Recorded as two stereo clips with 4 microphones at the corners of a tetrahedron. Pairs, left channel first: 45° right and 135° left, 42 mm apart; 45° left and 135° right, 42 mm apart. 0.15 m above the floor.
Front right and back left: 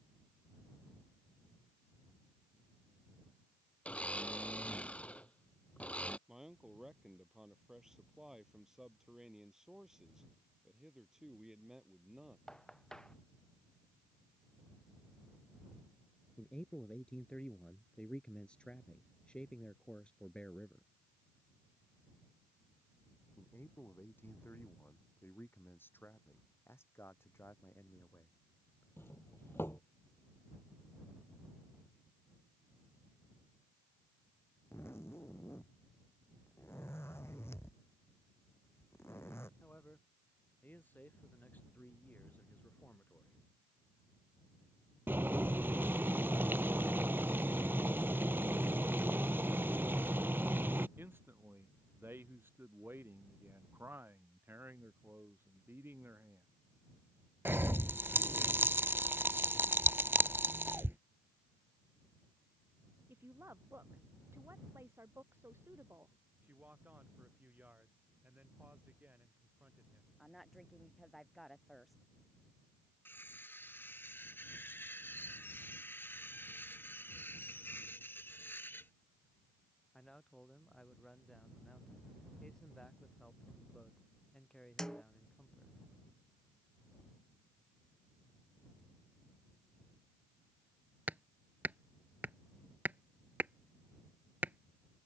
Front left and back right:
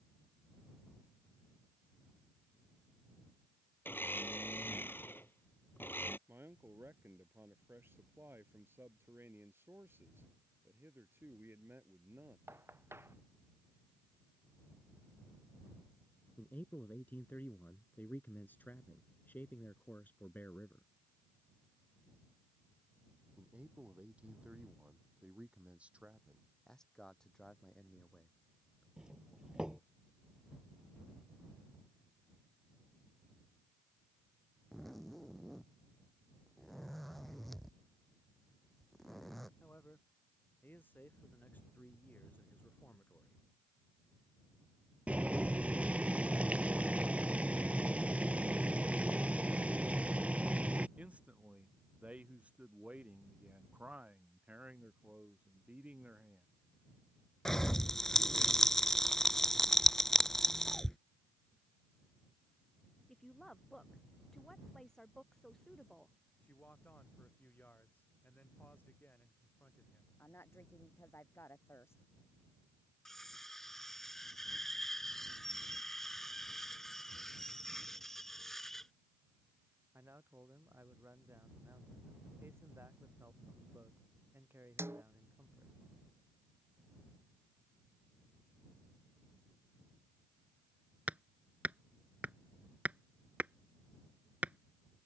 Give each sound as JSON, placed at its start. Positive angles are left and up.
{"t": 3.9, "sound": "a blender", "azimuth_deg": 15}
{"t": 6.3, "sound": "a man speaking", "azimuth_deg": -145}
{"t": 12.5, "sound": "knocking", "azimuth_deg": -120}
{"t": 16.4, "sound": "a man speaking", "azimuth_deg": 15}
{"t": 23.4, "sound": "a man speaking", "azimuth_deg": -75}
{"t": 26.7, "sound": "a man speaking", "azimuth_deg": -35}
{"t": 29.0, "sound": "a doorbell", "azimuth_deg": -65}
{"t": 34.7, "sound": "a zipper", "azimuth_deg": -45}
{"t": 39.6, "sound": "a man speaking", "azimuth_deg": 5}
{"t": 45.1, "sound": "boiling", "azimuth_deg": 170}
{"t": 51.0, "sound": "a man speaking", "azimuth_deg": 165}
{"t": 57.5, "sound": "a pop", "azimuth_deg": 120}
{"t": 63.1, "sound": "a woman speaking", "azimuth_deg": 125}
{"t": 66.4, "sound": "a man speaking", "azimuth_deg": 90}
{"t": 70.2, "sound": "a woman speaking", "azimuth_deg": 45}
{"t": 73.0, "sound": "cutlery clinking", "azimuth_deg": -35}
{"t": 79.9, "sound": "a man speaking", "azimuth_deg": -120}
{"t": 84.8, "sound": "a snare drum", "azimuth_deg": -120}
{"t": 91.1, "sound": "hammering", "azimuth_deg": 175}